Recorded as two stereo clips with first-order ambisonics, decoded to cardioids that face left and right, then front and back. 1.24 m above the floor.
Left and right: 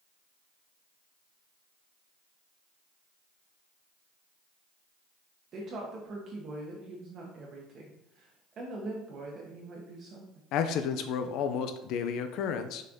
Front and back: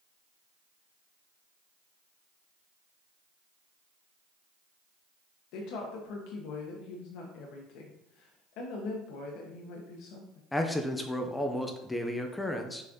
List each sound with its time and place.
5.5 s a woman speaking: 30° right, 1.1 m
10.5 s a man speaking: 80° left, 0.6 m